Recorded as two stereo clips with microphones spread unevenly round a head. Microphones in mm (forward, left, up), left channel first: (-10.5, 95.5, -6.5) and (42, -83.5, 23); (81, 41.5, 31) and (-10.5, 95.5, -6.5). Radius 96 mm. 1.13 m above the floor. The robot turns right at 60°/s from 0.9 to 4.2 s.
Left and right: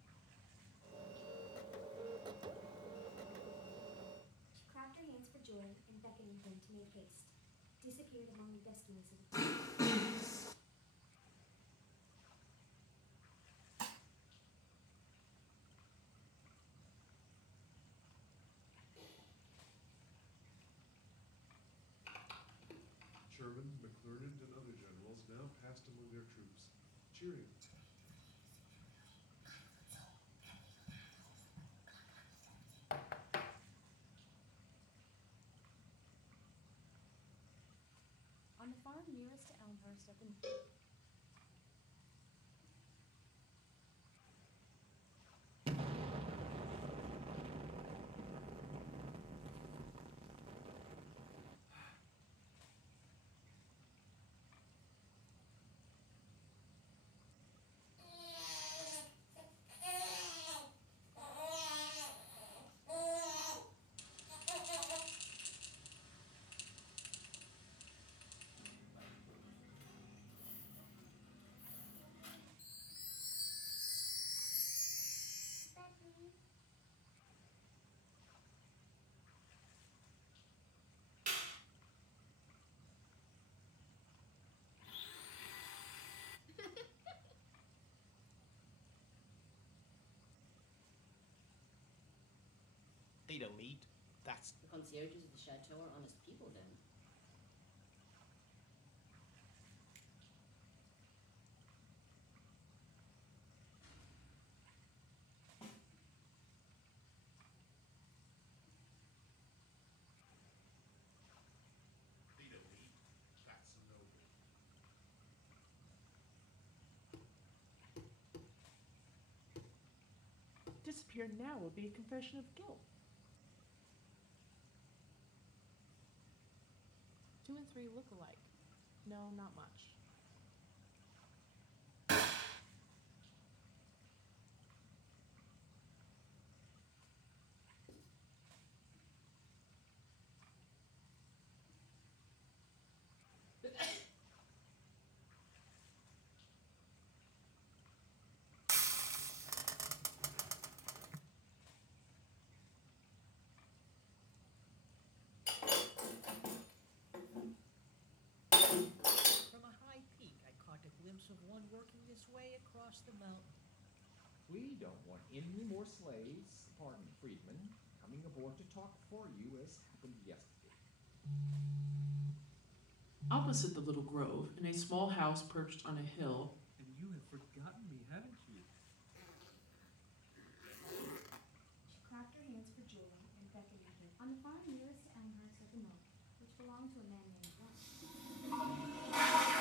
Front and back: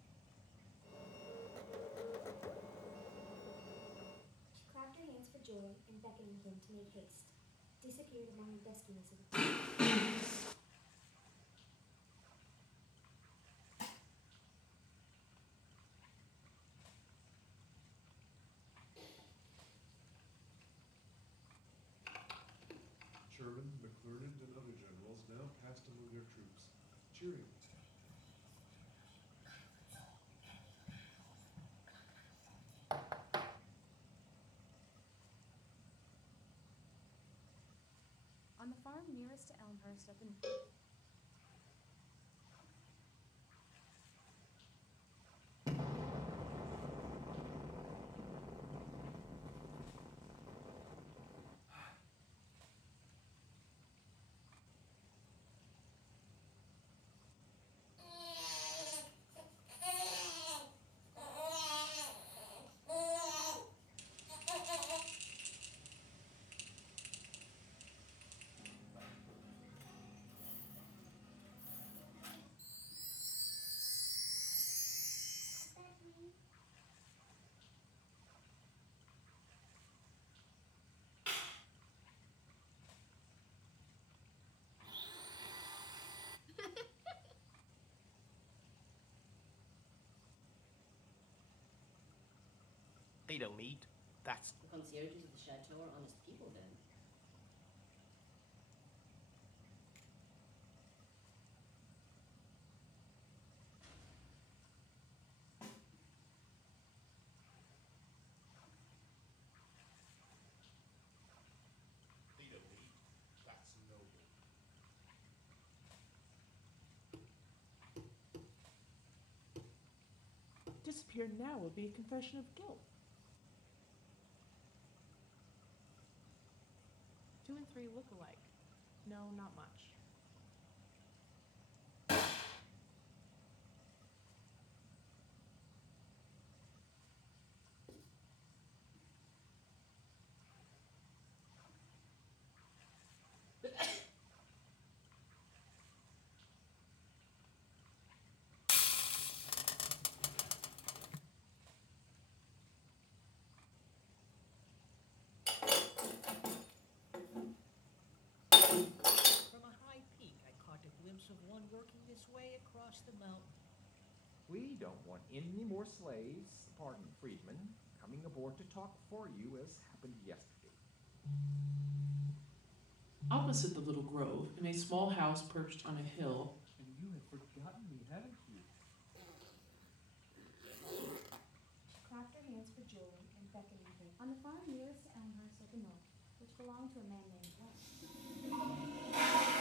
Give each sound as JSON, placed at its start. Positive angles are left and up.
{"t": 4.5, "sound": "a woman speaking", "azimuth_deg": 115, "distance_m": 4.0}
{"t": 9.3, "sound": "throat clearing", "azimuth_deg": 80, "distance_m": 0.6}
{"t": 13.8, "sound": "dishes clattering", "azimuth_deg": -75, "distance_m": 0.9}
{"t": 19.0, "sound": "typing on a keyboard", "azimuth_deg": 45, "distance_m": 3.0}
{"t": 23.3, "sound": "a man speaking", "azimuth_deg": 160, "distance_m": 3.0}
{"t": 27.6, "sound": "whispering", "azimuth_deg": -145, "distance_m": 4.5}
{"t": 32.9, "sound": "knocking", "azimuth_deg": 130, "distance_m": 0.6}
{"t": 38.6, "sound": "a woman speaking", "azimuth_deg": 35, "distance_m": 1.1}
{"t": 40.4, "sound": "a cowbell", "azimuth_deg": 70, "distance_m": 8.5}
{"t": 45.7, "sound": "an explosion", "azimuth_deg": -135, "distance_m": 0.5}
{"t": 51.7, "sound": "a gasp", "azimuth_deg": 75, "distance_m": 3.5}
{"t": 58.0, "sound": "a baby crying", "azimuth_deg": 55, "distance_m": 9.0}
{"t": 64.0, "sound": "a bell", "azimuth_deg": 175, "distance_m": 1.3}
{"t": 68.6, "sound": "a dropped coin", "azimuth_deg": 80, "distance_m": 3.0}
{"t": 72.6, "sound": "a chime", "azimuth_deg": 125, "distance_m": 3.0}
{"t": 75.8, "sound": "a child speaking", "azimuth_deg": -170, "distance_m": 5.5}
{"t": 81.3, "sound": "a clap", "azimuth_deg": -130, "distance_m": 3.0}
{"t": 84.8, "sound": "a blender", "azimuth_deg": 90, "distance_m": 0.6}
{"t": 86.5, "sound": "laughter", "azimuth_deg": 65, "distance_m": 1.5}
{"t": 93.3, "sound": "a man speaking", "azimuth_deg": 50, "distance_m": 0.7}
{"t": 94.6, "sound": "a woman speaking", "azimuth_deg": 165, "distance_m": 2.5}
{"t": 100.0, "sound": "a finger snap", "azimuth_deg": -130, "distance_m": 3.0}
{"t": 103.8, "sound": "an explosion", "azimuth_deg": 70, "distance_m": 7.5}
{"t": 105.6, "sound": "a snare drum", "azimuth_deg": 40, "distance_m": 4.0}
{"t": 112.4, "sound": "a man speaking", "azimuth_deg": 115, "distance_m": 4.0}
{"t": 117.1, "sound": "a thud", "azimuth_deg": 150, "distance_m": 1.1}
{"t": 120.8, "sound": "a woman speaking", "azimuth_deg": 30, "distance_m": 0.7}
{"t": 127.4, "sound": "a woman speaking", "azimuth_deg": -145, "distance_m": 0.7}
{"t": 132.1, "sound": "a gunshot", "azimuth_deg": -60, "distance_m": 0.8}
{"t": 137.9, "sound": "writing", "azimuth_deg": 75, "distance_m": 3.5}
{"t": 143.6, "sound": "a sneeze", "azimuth_deg": 90, "distance_m": 2.5}
{"t": 148.7, "sound": "frying", "azimuth_deg": 5, "distance_m": 0.6}
{"t": 155.5, "sound": "breaking glass", "azimuth_deg": 55, "distance_m": 3.0}
{"t": 159.5, "sound": "a man speaking", "azimuth_deg": -25, "distance_m": 0.8}
{"t": 164.5, "sound": "a man speaking", "azimuth_deg": 55, "distance_m": 0.9}
{"t": 171.0, "sound": "a phone buzzing", "azimuth_deg": -145, "distance_m": 2.0}
{"t": 173.3, "sound": "a woman speaking", "azimuth_deg": 160, "distance_m": 2.0}
{"t": 176.8, "sound": "a man speaking", "azimuth_deg": -105, "distance_m": 1.2}
{"t": 179.2, "sound": "a zipper", "azimuth_deg": 105, "distance_m": 1.2}
{"t": 181.9, "sound": "a woman speaking", "azimuth_deg": 100, "distance_m": 5.5}
{"t": 184.2, "sound": "a woman speaking", "azimuth_deg": 100, "distance_m": 1.8}
{"t": 187.4, "sound": "a toilet flushing", "azimuth_deg": -160, "distance_m": 1.6}